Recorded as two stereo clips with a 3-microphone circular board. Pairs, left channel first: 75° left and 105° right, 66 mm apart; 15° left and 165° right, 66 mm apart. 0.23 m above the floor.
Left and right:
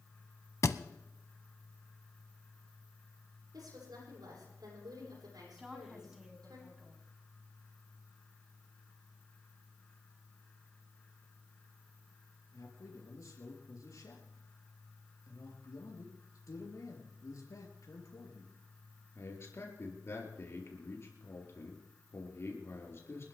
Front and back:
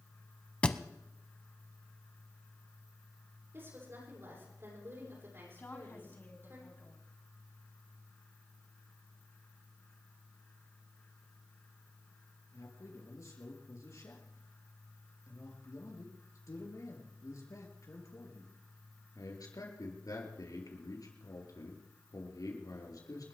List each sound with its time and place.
0.6 s a thud: 85° left, 0.8 m
3.5 s a woman speaking: 115° right, 10 m
5.6 s a woman speaking: 30° right, 2.0 m
12.5 s a man speaking: 50° left, 5 m
19.1 s a man speaking: 30° left, 5 m